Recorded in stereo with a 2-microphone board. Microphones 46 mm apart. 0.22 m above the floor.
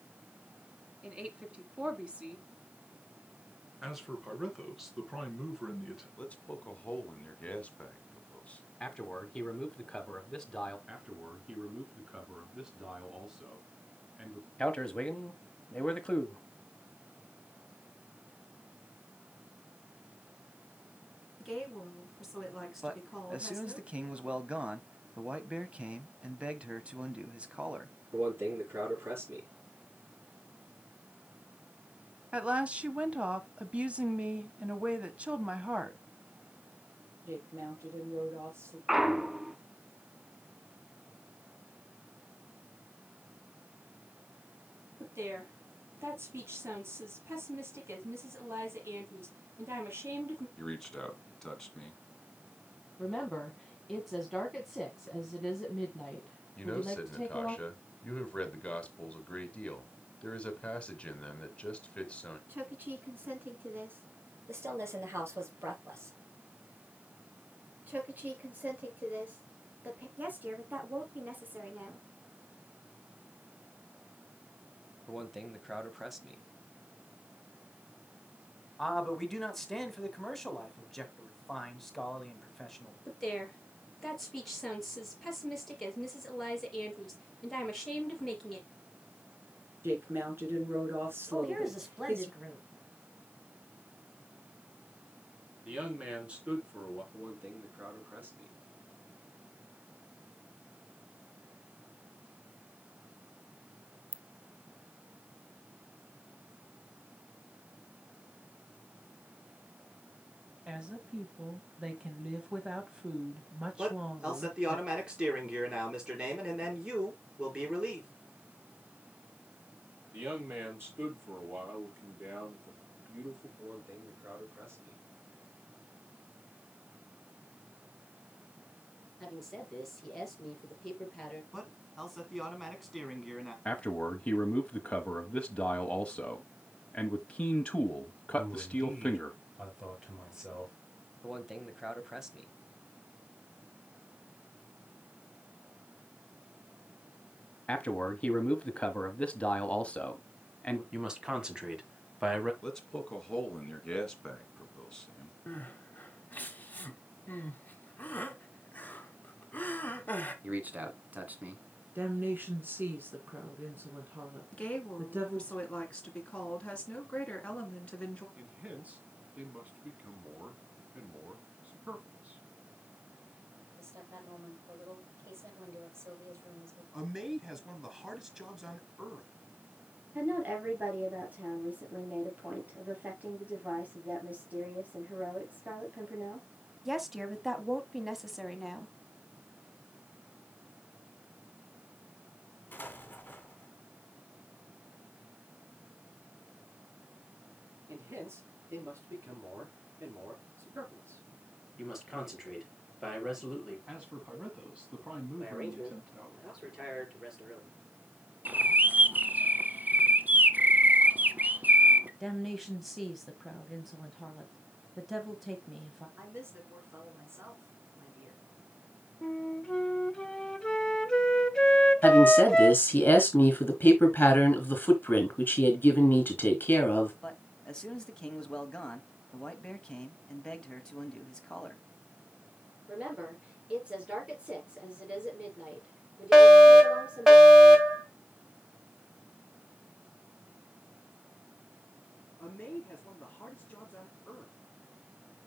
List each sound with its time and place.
1.0 s a woman speaking: 30° right (ahead or behind), 1.9 m
3.8 s a man speaking: 5° right (ahead or behind), 2.5 m
6.2 s a man speaking: 30° left (ahead or behind), 1.2 m
8.8 s a man speaking: 10° left (ahead or behind), 1.6 m
10.9 s a man speaking: 15° right (ahead or behind), 2.5 m
14.6 s a man speaking: 20° left (ahead or behind), 1.3 m
21.4 s a woman speaking: 5° right (ahead or behind), 3 m
22.8 s a man speaking: 25° right (ahead or behind), 1.1 m
28.1 s a man speaking: 65° right (ahead or behind), 4 m
32.3 s a woman speaking: 25° right (ahead or behind), 1.1 m
37.3 s a woman speaking: 75° right (ahead or behind), 4.5 m
38.9 s a clunk: 10° right (ahead or behind), 0.5 m
45.0 s a woman speaking: 65° right (ahead or behind), 4.5 m
50.6 s a man speaking: 15° left (ahead or behind), 2.0 m
53.0 s a woman speaking: centre (ahead or behind), 1.9 m
56.6 s a man speaking: 25° left (ahead or behind), 1.5 m
62.5 s a woman speaking: 50° right (ahead or behind), 3 m
64.5 s a woman speaking: 75° right (ahead or behind), 5 m
67.9 s a woman speaking: 40° right (ahead or behind), 4.5 m
70.2 s a woman speaking: 40° right (ahead or behind), 2.5 m
75.1 s a man speaking: 5° right (ahead or behind), 1.1 m
78.8 s a man speaking: 5° left (ahead or behind), 1.8 m
83.0 s a woman speaking: 5° left (ahead or behind), 4 m
89.8 s a woman speaking: 60° right (ahead or behind), 3 m
91.3 s a woman speaking: 5° right (ahead or behind), 2 m
95.7 s a man speaking: 25° right (ahead or behind), 3 m
97.1 s a man speaking: 45° right (ahead or behind), 2.5 m
104.1 s a ringtone: 25° right (ahead or behind), 0.5 m
110.7 s a woman speaking: 20° right (ahead or behind), 1.1 m
113.8 s a man speaking: 20° right (ahead or behind), 5 m
120.1 s a man speaking: 60° right (ahead or behind), 3.5 m
123.6 s a man speaking: 55° right (ahead or behind), 4 m
129.2 s a woman speaking: 5° left (ahead or behind), 3.5 m
131.5 s a man speaking: centre (ahead or behind), 2 m
133.7 s a man speaking: 25° left (ahead or behind), 1.0 m
138.4 s a man speaking: 10° right (ahead or behind), 5.5 m
141.2 s a man speaking: 10° right (ahead or behind), 1.2 m
147.7 s a man speaking: 30° left (ahead or behind), 1.1 m
150.9 s a man speaking: 15° right (ahead or behind), 1.7 m
152.6 s a man speaking: 15° left (ahead or behind), 1.9 m
155.5 s crying: 40° left (ahead or behind), 1.4 m
160.4 s a man speaking: 35° right (ahead or behind), 1.7 m
161.9 s a woman speaking: 50° right (ahead or behind), 2 m
164.5 s a woman speaking: 25° left (ahead or behind), 2.5 m
168.4 s a man speaking: 35° right (ahead or behind), 2 m
173.8 s a woman speaking: 75° right (ahead or behind), 5.5 m
176.9 s a man speaking: 15° right (ahead or behind), 3 m
180.2 s a woman speaking: 35° right (ahead or behind), 4.5 m
186.8 s a woman speaking: 5° right (ahead or behind), 1.2 m
192.7 s an explosion: 45° left (ahead or behind), 1.8 m
197.9 s a man speaking: 70° right (ahead or behind), 4.5 m
201.8 s a man speaking: 5° right (ahead or behind), 5 m
203.9 s a man speaking: 25° right (ahead or behind), 1.8 m
205.4 s a man speaking: 15° right (ahead or behind), 5 m
208.4 s a bird: 40° right (ahead or behind), 0.8 m
212.2 s a woman speaking: centre (ahead or behind), 1.3 m
216.2 s a woman speaking: 65° right (ahead or behind), 4 m
219.2 s a flute: 15° left (ahead or behind), 0.5 m
222.0 s a woman speaking: 45° left (ahead or behind), 3 m
227.2 s a man speaking: 20° left (ahead or behind), 1.2 m
232.9 s a woman speaking: 25° right (ahead or behind), 4.5 m
236.3 s a fire alarm: 10° right (ahead or behind), 2.5 m
242.4 s a man speaking: 30° left (ahead or behind), 3 m